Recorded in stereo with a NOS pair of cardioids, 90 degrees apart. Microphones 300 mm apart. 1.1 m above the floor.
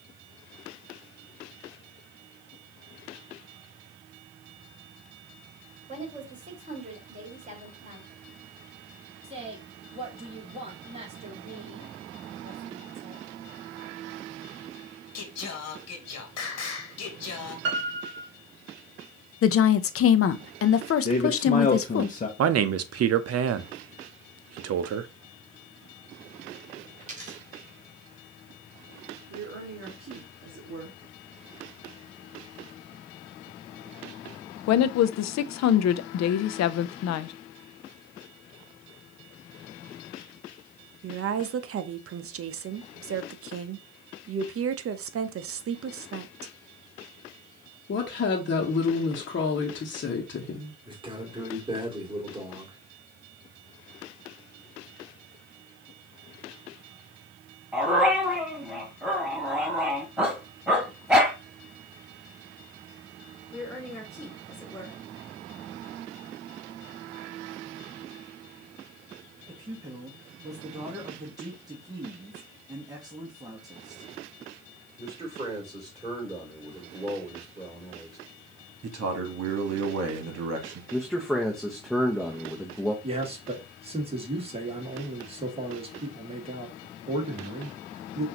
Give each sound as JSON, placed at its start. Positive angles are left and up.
{"t": 5.9, "sound": "a woman speaking", "azimuth_deg": -25, "distance_m": 3.5}
{"t": 9.2, "sound": "a woman speaking", "azimuth_deg": -20, "distance_m": 2.5}
{"t": 15.2, "sound": "singing", "azimuth_deg": 60, "distance_m": 1.3}
{"t": 17.6, "sound": "a piano", "azimuth_deg": -40, "distance_m": 1.6}
{"t": 19.4, "sound": "a woman speaking", "azimuth_deg": 50, "distance_m": 0.6}
{"t": 21.1, "sound": "a man speaking", "azimuth_deg": 25, "distance_m": 0.9}
{"t": 22.4, "sound": "a man speaking", "azimuth_deg": -55, "distance_m": 0.7}
{"t": 27.0, "sound": "a dropped coin", "azimuth_deg": -25, "distance_m": 2.0}
{"t": 29.3, "sound": "a woman speaking", "azimuth_deg": -50, "distance_m": 2.0}
{"t": 34.7, "sound": "a woman speaking", "azimuth_deg": 65, "distance_m": 0.5}
{"t": 41.0, "sound": "a woman speaking", "azimuth_deg": -50, "distance_m": 0.7}
{"t": 47.9, "sound": "a woman speaking", "azimuth_deg": 40, "distance_m": 1.1}
{"t": 50.9, "sound": "a man speaking", "azimuth_deg": -15, "distance_m": 3.0}
{"t": 57.7, "sound": "a dog barking", "azimuth_deg": -5, "distance_m": 4.0}
{"t": 63.5, "sound": "a woman speaking", "azimuth_deg": 0, "distance_m": 3.0}
{"t": 69.5, "sound": "a man speaking", "azimuth_deg": -15, "distance_m": 1.3}
{"t": 75.0, "sound": "a man speaking", "azimuth_deg": -15, "distance_m": 3.5}
{"t": 78.8, "sound": "a man speaking", "azimuth_deg": -55, "distance_m": 1.5}
{"t": 80.9, "sound": "a man speaking", "azimuth_deg": 0, "distance_m": 1.1}
{"t": 83.0, "sound": "a man speaking", "azimuth_deg": -20, "distance_m": 1.9}